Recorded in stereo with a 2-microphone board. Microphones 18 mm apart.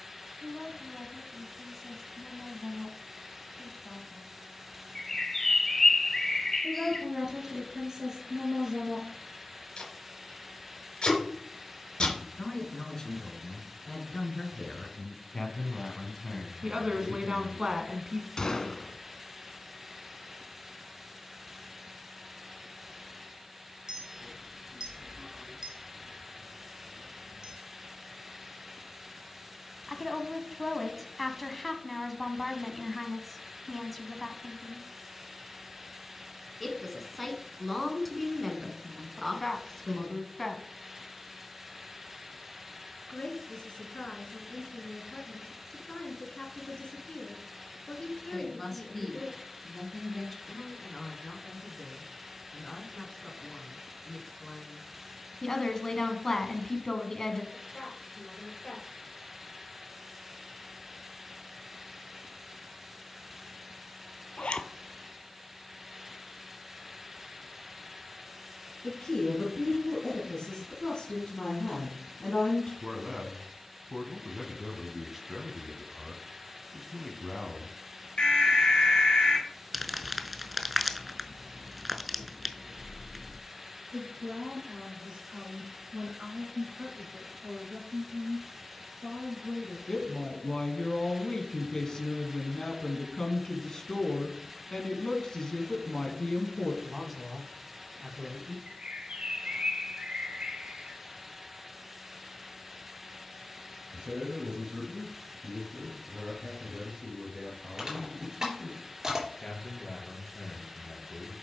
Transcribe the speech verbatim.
Igual que las noticias, no las daba Igual que las noticias, no las daba Try acknowledging Golden and done her hair in Captain Laverne turned. The others lay down flat and peacefully. I could overthrow it after half an hour's bombardment, Your Highness, he answered without thinking. It was a sight long to be remembered, Grandpa. Facts, Mother, facts. Great was the surprise on entering the apartment to find the captain had disappeared, for he carried the key of the door. Nothing ventured. Emily and I jumped out of bed, and I snatched up one and exclaimed. The others lay down flat and peeped over the edge of it. Facts, Mother, facts. The key of a beautiful edifice is thrust into my hand, and I'm... Square left, toward what was evidently the extremity of the park, was Hilly growled. The growl out has come when I interpret it for a recompense far greater. It might lie here all week in case none of them happen to come to the store, and it looks as if it might be important. Lancelot, after everything. Senator listen to me. Yes, sir. There are Captain Edison who are down power. Captain Laverne turned from that booth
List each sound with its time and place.
0.4 s a woman speaking: 5° left (ahead or behind), 1.1 m
5.0 s a bird: 15° left (ahead or behind), 0.8 m
6.6 s a woman speaking: 25° right (ahead or behind), 3 m
9.8 s tape being pulled: 50° left (ahead or behind), 3 m
12.4 s a man speaking: 35° left (ahead or behind), 2 m
15.3 s a man speaking: 20° left (ahead or behind), 1.5 m
16.6 s a woman speaking: 35° right (ahead or behind), 1.5 m
18.4 s a gunshot: 35° left (ahead or behind), 1.0 m
23.9 s a clink: 35° right (ahead or behind), 1.2 m
29.9 s a woman speaking: centre (ahead or behind), 1.0 m
36.6 s a woman speaking: 5° left (ahead or behind), 1.6 m
39.2 s a woman speaking: 10° left (ahead or behind), 1.1 m
43.1 s a woman speaking: 55° left (ahead or behind), 2.0 m
48.3 s a woman speaking: 5° left (ahead or behind), 1.9 m
50.5 s a woman speaking: 25° left (ahead or behind), 1.8 m
55.4 s a woman speaking: 25° left (ahead or behind), 1.3 m
57.5 s a woman speaking: 70° left (ahead or behind), 3.5 m
64.4 s a zipper: 70° left (ahead or behind), 0.7 m
68.8 s a woman speaking: 45° left (ahead or behind), 2.0 m
72.8 s a man speaking: 15° right (ahead or behind), 1.2 m
78.2 s an alarm: 60° left (ahead or behind), 4 m
79.7 s crumpling: 5° right (ahead or behind), 0.7 m
83.9 s a woman speaking: 50° right (ahead or behind), 2.5 m
89.9 s a woman speaking: 35° left (ahead or behind), 1.7 m
96.8 s a man speaking: 5° right (ahead or behind), 1.6 m
98.7 s a bird: 65° right (ahead or behind), 1.6 m
103.9 s a man speaking: 50° right (ahead or behind), 3.5 m
107.8 s crushing: 35° right (ahead or behind), 3.5 m
109.4 s a man speaking: 60° left (ahead or behind), 3 m